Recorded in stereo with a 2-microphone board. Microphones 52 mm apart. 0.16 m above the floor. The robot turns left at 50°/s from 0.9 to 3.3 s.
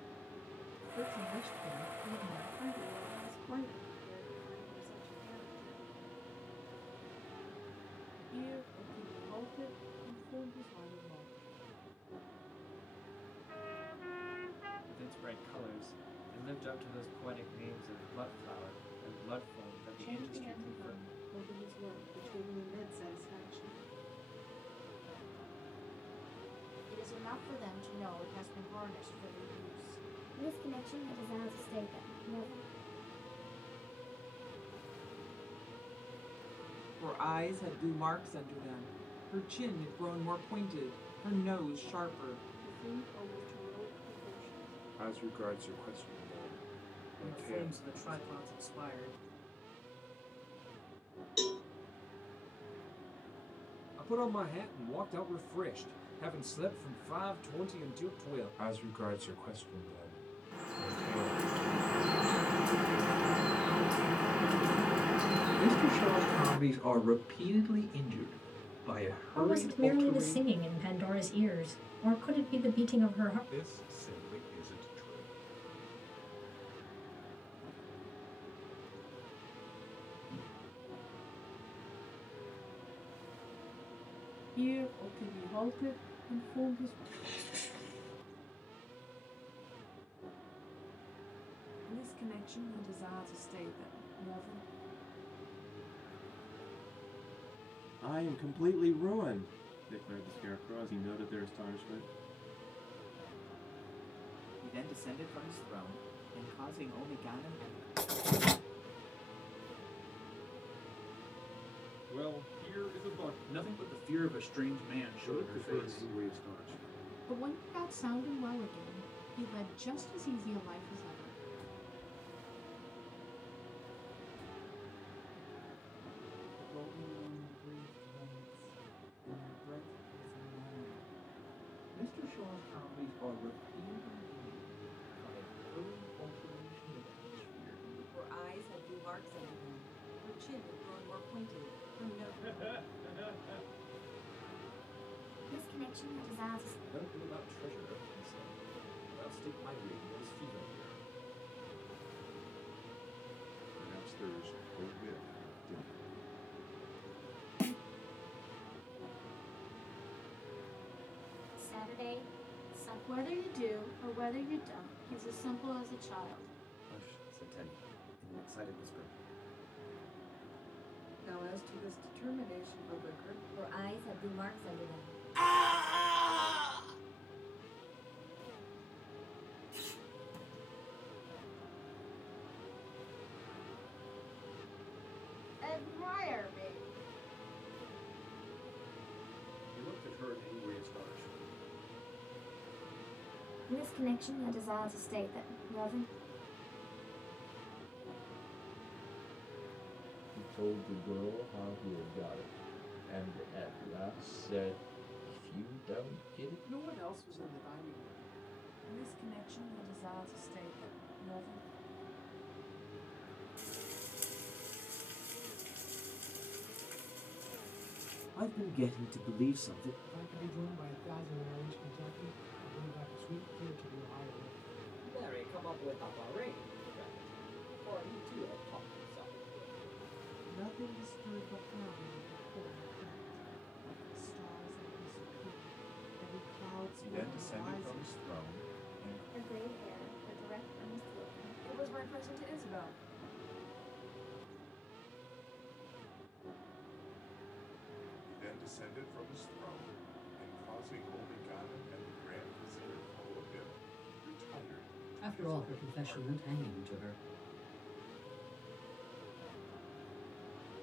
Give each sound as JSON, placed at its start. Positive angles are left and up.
{"t": 0.9, "sound": "a woman speaking", "azimuth_deg": -85, "distance_m": 1.5}
{"t": 2.6, "sound": "a woman speaking", "azimuth_deg": -105, "distance_m": 1.5}
{"t": 8.3, "sound": "a woman speaking", "side_deg": 20, "distance_m": 1.2}
{"t": 13.5, "sound": "a trumpet", "side_deg": -20, "distance_m": 3.0}
{"t": 14.9, "sound": "a man speaking", "side_deg": 10, "distance_m": 1.3}
{"t": 19.9, "sound": "a woman speaking", "side_deg": -30, "distance_m": 2.5}
{"t": 26.9, "sound": "a woman speaking", "side_deg": -15, "distance_m": 1.0}
{"t": 30.4, "sound": "a woman speaking", "side_deg": 10, "distance_m": 1.8}
{"t": 37.0, "sound": "a woman speaking", "side_deg": -20, "distance_m": 1.2}
{"t": 42.6, "sound": "a woman speaking", "side_deg": -25, "distance_m": 1.5}
{"t": 45.0, "sound": "a man speaking", "side_deg": -30, "distance_m": 1.1}
{"t": 47.2, "sound": "a man speaking", "side_deg": -30, "distance_m": 2.0}
{"t": 51.4, "sound": "a cowbell", "side_deg": 0, "distance_m": 2.0}
{"t": 54.0, "sound": "a man speaking", "side_deg": 10, "distance_m": 1.6}
{"t": 58.6, "sound": "a man speaking", "side_deg": 5, "distance_m": 1.2}
{"t": 60.5, "sound": "dripping", "side_deg": -25, "distance_m": 1.0}
{"t": 65.6, "sound": "a man speaking", "side_deg": -5, "distance_m": 1.9}
{"t": 69.3, "sound": "a woman speaking", "side_deg": -10, "distance_m": 1.3}
{"t": 73.5, "sound": "a man speaking", "side_deg": -30, "distance_m": 2.5}
{"t": 80.3, "sound": "a cupboard door", "side_deg": -20, "distance_m": 0.8}
{"t": 84.6, "sound": "a woman speaking", "side_deg": 30, "distance_m": 1.1}
{"t": 87.0, "sound": "a sneeze", "side_deg": -20, "distance_m": 3.0}
{"t": 91.9, "sound": "a woman speaking", "side_deg": -25, "distance_m": 1.1}
{"t": 98.0, "sound": "a man speaking", "side_deg": 5, "distance_m": 1.9}
{"t": 104.6, "sound": "a man speaking", "side_deg": -30, "distance_m": 1.2}
{"t": 108.0, "sound": "writing", "side_deg": 10, "distance_m": 1.4}
{"t": 112.1, "sound": "a man speaking", "side_deg": -30, "distance_m": 1.8}
{"t": 113.5, "sound": "a man speaking", "side_deg": -20, "distance_m": 1.9}
{"t": 115.2, "sound": "a man speaking", "side_deg": -20, "distance_m": 1.7}
{"t": 117.3, "sound": "a woman speaking", "side_deg": 15, "distance_m": 1.7}
{"t": 121.6, "sound": "a cupboard door", "side_deg": -15, "distance_m": 1.9}
{"t": 126.6, "sound": "a woman speaking", "side_deg": 5, "distance_m": 2.0}
{"t": 131.9, "sound": "a man speaking", "side_deg": -35, "distance_m": 1.5}
{"t": 138.1, "sound": "a woman speaking", "side_deg": 5, "distance_m": 1.3}
{"t": 142.4, "sound": "laughter", "side_deg": -35, "distance_m": 2.0}
{"t": 145.4, "sound": "a woman speaking", "side_deg": -25, "distance_m": 2.0}
{"t": 146.8, "sound": "a man speaking", "side_deg": -15, "distance_m": 2.0}
{"t": 153.8, "sound": "a man speaking", "side_deg": 0, "distance_m": 2.0}
{"t": 157.6, "sound": "a snare drum", "side_deg": 40, "distance_m": 0.8}
{"t": 161.6, "sound": "a woman speaking", "side_deg": -30, "distance_m": 2.0}
{"t": 163.1, "sound": "a woman speaking", "side_deg": 15, "distance_m": 1.1}
{"t": 166.9, "sound": "a man speaking", "side_deg": -35, "distance_m": 1.4}
{"t": 171.2, "sound": "a woman speaking", "side_deg": -40, "distance_m": 1.4}
{"t": 173.6, "sound": "a woman speaking", "side_deg": -30, "distance_m": 2.5}
{"t": 175.3, "sound": "a scream", "side_deg": 0, "distance_m": 2.5}
{"t": 179.7, "sound": "a squeak", "side_deg": -70, "distance_m": 1.2}
{"t": 185.6, "sound": "a woman speaking", "side_deg": 20, "distance_m": 1.1}
{"t": 189.8, "sound": "a man speaking", "side_deg": -45, "distance_m": 1.5}
{"t": 193.7, "sound": "a woman speaking", "side_deg": -20, "distance_m": 1.5}
{"t": 200.3, "sound": "a man speaking", "side_deg": 5, "distance_m": 2.5}
{"t": 206.7, "sound": "a woman speaking", "side_deg": 5, "distance_m": 1.1}
{"t": 208.9, "sound": "a woman speaking", "side_deg": 5, "distance_m": 2.5}
{"t": 213.6, "sound": "frying", "side_deg": -40, "distance_m": 1.5}
{"t": 218.4, "sound": "a man speaking", "side_deg": 30, "distance_m": 1.1}
{"t": 220.0, "sound": "a man speaking", "side_deg": -30, "distance_m": 1.9}
{"t": 225.0, "sound": "a man speaking", "side_deg": -25, "distance_m": 2.5}
{"t": 230.5, "sound": "a woman speaking", "side_deg": 10, "distance_m": 2.0}
{"t": 237.0, "sound": "a man speaking", "side_deg": -20, "distance_m": 3.0}
{"t": 239.3, "sound": "a woman speaking", "side_deg": 5, "distance_m": 1.1}
{"t": 241.6, "sound": "a woman speaking", "side_deg": 5, "distance_m": 1.0}
{"t": 248.3, "sound": "a man speaking", "side_deg": -10, "distance_m": 2.5}
{"t": 255.2, "sound": "a man speaking", "side_deg": -15, "distance_m": 3.0}